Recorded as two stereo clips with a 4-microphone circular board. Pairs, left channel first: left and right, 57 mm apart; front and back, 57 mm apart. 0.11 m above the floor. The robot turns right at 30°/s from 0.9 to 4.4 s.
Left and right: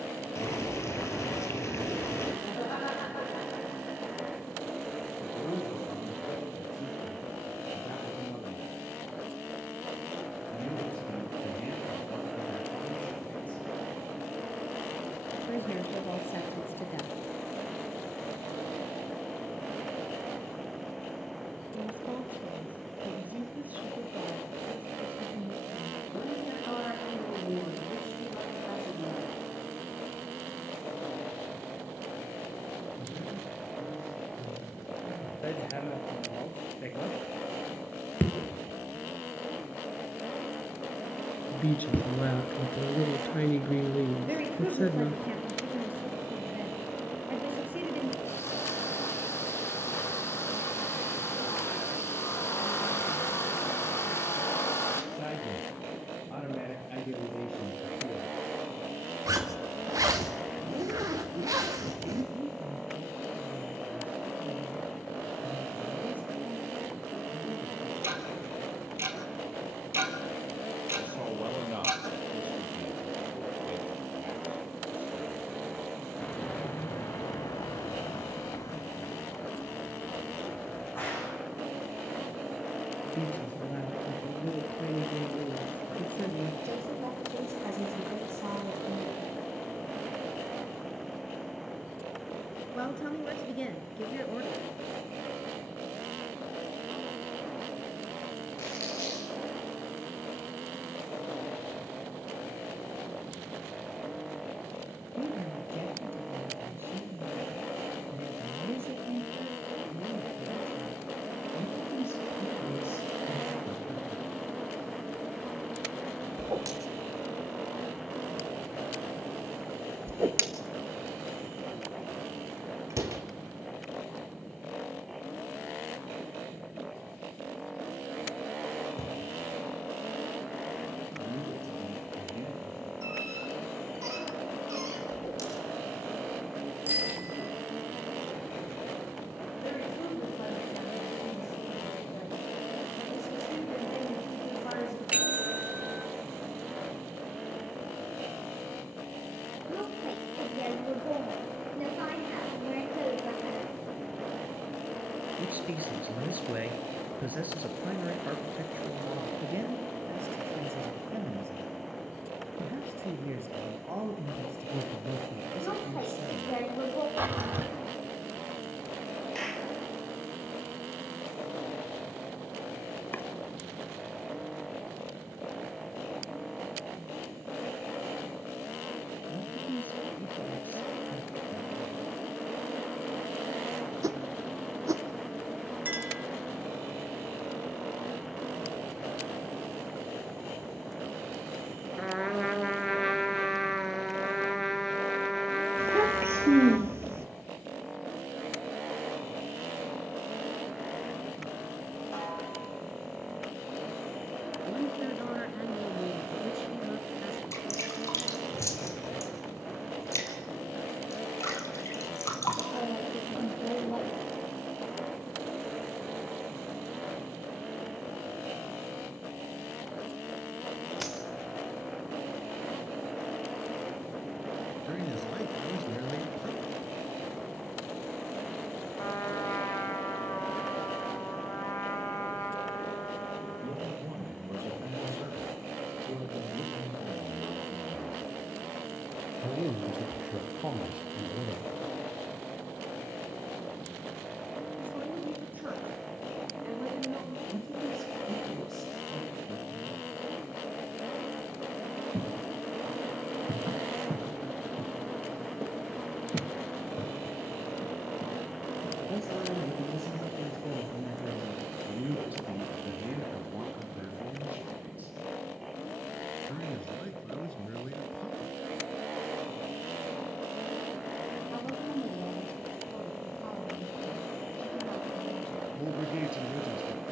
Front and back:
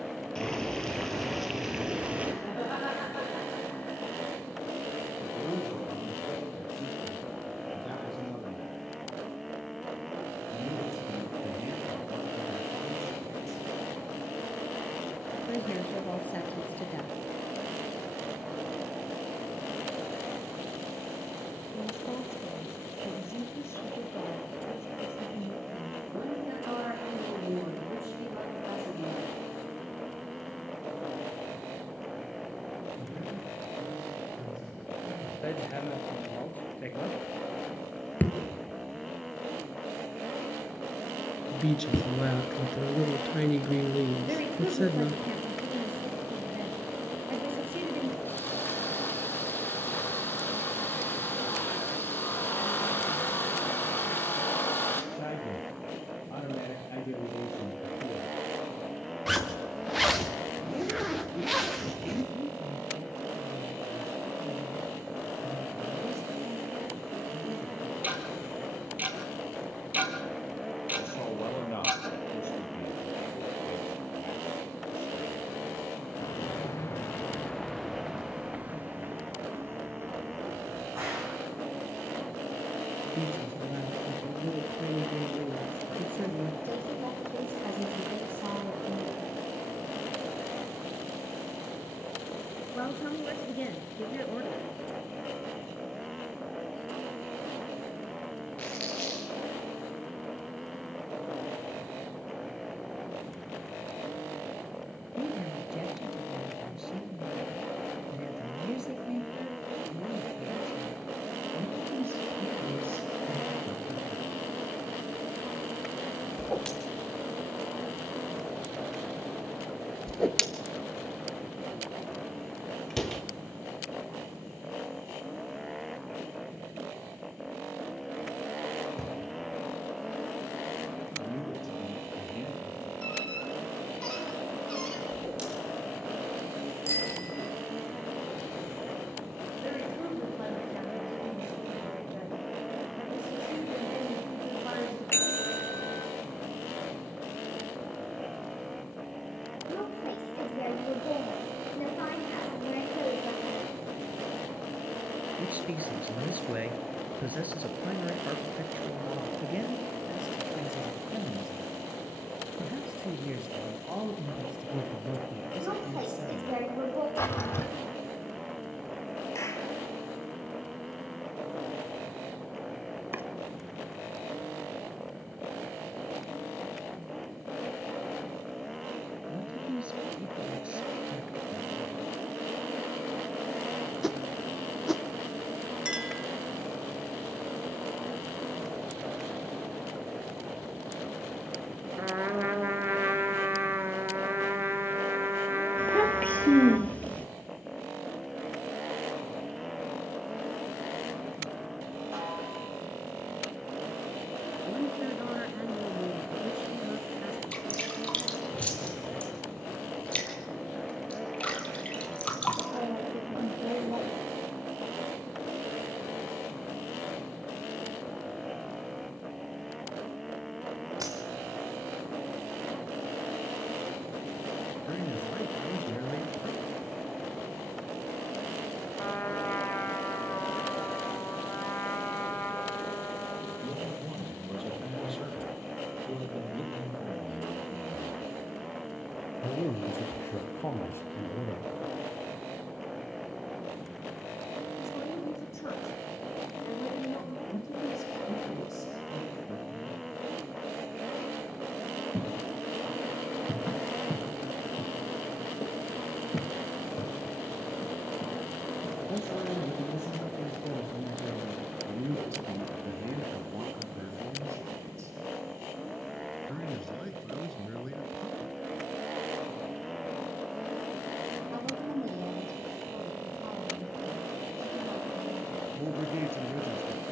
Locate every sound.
0.3 s boiling: 75° left, 2.5 m; by 2.3 s 120° left, 2.5 m
2.4 s laughter: 60° left, 6 m; by 4.0 s 105° left, 6 m
5.2 s a man speaking: 85° left, 4.5 m
10.5 s a man speaking: 150° left, 6.5 m
15.3 s a woman speaking: 50° left, 1.8 m
21.7 s a woman speaking: 35° right, 2.5 m
26.1 s a woman speaking: 145° left, 8 m
33.0 s a man speaking: 115° left, 8.5 m
35.4 s hammering: 50° left, 1.9 m
41.5 s a woman speaking: 75° left, 1.2 m
44.2 s a woman speaking: 140° right, 2.5 m
48.2 s sawing: 50° left, 1.5 m
55.1 s a man speaking: 20° left, 3 m
59.3 s a zipper: 90° right, 2.5 m
62.3 s a woman speaking: 150° right, 6 m
68.0 s ticking: 125° right, 1.9 m
71.0 s a man speaking: 35° right, 3 m
76.2 s footsteps: 20° left, 0.8 m; by 80.8 s 135° left, 2 m
81.0 s a gunshot: 140° left, 8 m
83.0 s a woman speaking: 140° left, 1.6 m
86.6 s a woman speaking: 130° right, 5 m
92.7 s a woman speaking: 30° left, 1.3 m
98.6 s crumpling: 65° left, 4.5 m
105.2 s a woman speaking: 105° right, 2.0 m
111.5 s a man speaking: 135° left, 4.5 m
116.4 s a whoosh: 80° right, 2 m
120.1 s a whoosh: 75° right, 1.1 m
122.9 s a door slam: 85° right, 1.7 m
129.0 s a drawer: 85° left, 4 m
131.2 s a man speaking: 90° right, 2.5 m
133.0 s a squeak: 70° right, 3 m
135.1 s a whoosh: 110° left, 7.5 m
136.9 s a bicycle bell: 35° right, 2.5 m
139.6 s a woman speaking: 110° left, 6.5 m
145.1 s a bell: 30° right, 1.3 m
149.7 s a woman speaking: 35° right, 2 m
155.4 s a man speaking: 135° right, 1.6 m
159.4 s a man speaking: 110° right, 2.5 m
165.6 s a woman speaking: 140° left, 5.5 m
167.2 s a drawer: 40° right, 0.9 m
169.3 s a clap: 10° left, 2.5 m
173.1 s chopping: 135° left, 0.5 m
179.3 s a man speaking: 120° left, 1.6 m
184.0 s a whoosh: 100° right, 0.7 m
185.8 s a clink: 115° right, 0.8 m
192.0 s a trumpet: 175° left, 1.3 m
195.8 s a child speaking: 60° right, 1.8 m
202.1 s a snare drum: 130° left, 7 m
204.7 s a woman speaking: 150° right, 1.1 m
207.5 s dripping: 65° left, 1.9 m
212.7 s a woman speaking: 155° left, 3 m
221.0 s a dropped coin: straight behind, 1.2 m
224.8 s a man speaking: 5° left, 1.8 m
229.0 s a trumpet: 50° left, 2.5 m
233.6 s a man speaking: 100° right, 4 m
239.4 s a man speaking: 30° right, 2 m
244.8 s a woman speaking: 30° right, 6.5 m
247.5 s a man speaking: 5° left, 4.5 m
252.1 s footsteps: 115° right, 3 m; by 258.9 s 30° left, 3.5 m
259.0 s a man speaking: 5° left, 2.5 m
261.9 s a man speaking: 150° right, 3.5 m
266.5 s a man speaking: 65° left, 1.3 m
271.5 s a woman speaking: 155° left, 3.5 m
275.8 s a man speaking: 155° right, 1.6 m